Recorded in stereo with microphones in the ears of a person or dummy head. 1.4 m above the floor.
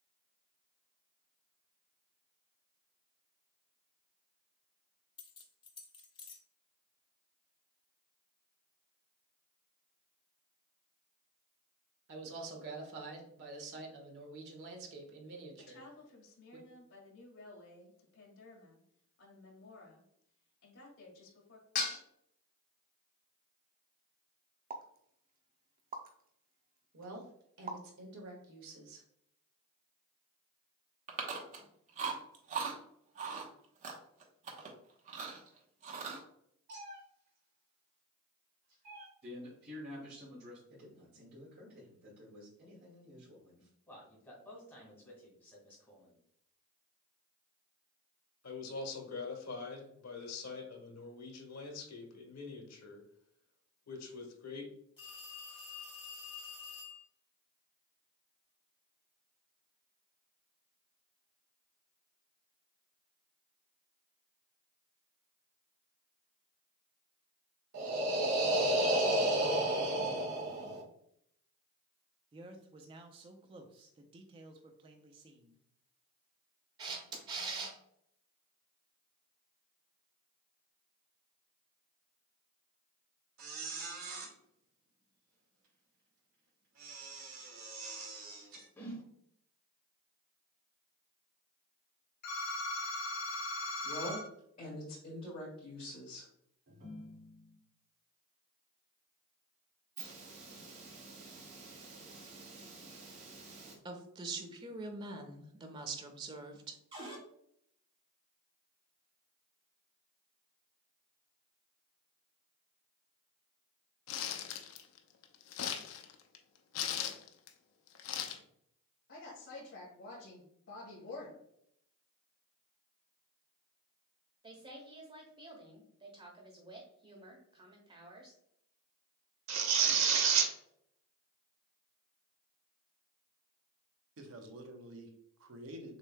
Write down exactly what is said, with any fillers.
I was also gratified by the sight of a Norwegian landscape in I miniature. traveled from We, Smyrna by the new railway to Panderma on the Marmora and got there just before. Wealth and its indirect uses. Den Pier-Napishtim address. It did not seem to occur to him that there was anything unusual in. Well, you've got both diamonds with you, said Miss Coleman. I was also gratified by the sight of a Norwegian landscape in miniature, which with great The Earth was now so close that details were plainly seen. Wealth and its indirect uses. Of the superior man, the master observed. I got sidetracked watching Bobby Ward. They say he is like Fielding. They talk of his wit, humor, comic powers. It has literally created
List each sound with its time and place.
5.2 s keys jangling: 25° left (ahead or behind), 0.6 m
12.1 s a man speaking: 60° right (ahead or behind), 1.3 m
15.6 s a woman speaking: 70° left (ahead or behind), 1.8 m
21.8 s dishes clattering: 50° left (ahead or behind), 0.9 m
24.7 s a pop: 40° right (ahead or behind), 0.5 m
26.9 s a woman speaking: 90° right, 1.5 m
31.1 s chewing: 40° right (ahead or behind), 0.9 m
36.7 s a cat meowing: 60° right (ahead or behind), 1.8 m
39.2 s a man speaking: 50° right (ahead or behind), 1.8 m
40.7 s a man speaking: 60° right (ahead or behind), 1.9 m
43.9 s a man speaking: 10° left (ahead or behind), 1.9 m
48.4 s a man speaking: 85° left, 1.6 m
55.0 s a phone ringing: 30° left (ahead or behind), 1.3 m
67.7 s breathing: 55° right (ahead or behind), 1.5 m
72.3 s a man speaking: 30° right (ahead or behind), 0.5 m
76.8 s a camera shutter: 25° right (ahead or behind), 1.3 m
83.4 s a squeak: 80° right, 1.9 m
88.8 s a whoosh: 15° left (ahead or behind), 1.0 m
92.2 s a phone ringing: 50° left (ahead or behind), 2 m
93.8 s a woman speaking: 35° left (ahead or behind), 2 m
96.7 s a ringtone: 55° right (ahead or behind), 1.7 m
100.0 s a hiss: 45° right (ahead or behind), 1.6 m
103.8 s a woman speaking: 25° right (ahead or behind), 0.8 m
106.9 s a cupboard door: 35° right (ahead or behind), 1.2 m
114.1 s crumpling: 75° left (ahead or behind), 0.6 m
119.1 s a woman speaking: 65° left (ahead or behind), 1.3 m
124.4 s a woman speaking: 25° right (ahead or behind), 1.2 m
129.5 s tearing paper: 80° right, 0.8 m
134.2 s a man speaking: 75° right (ahead or behind), 0.8 m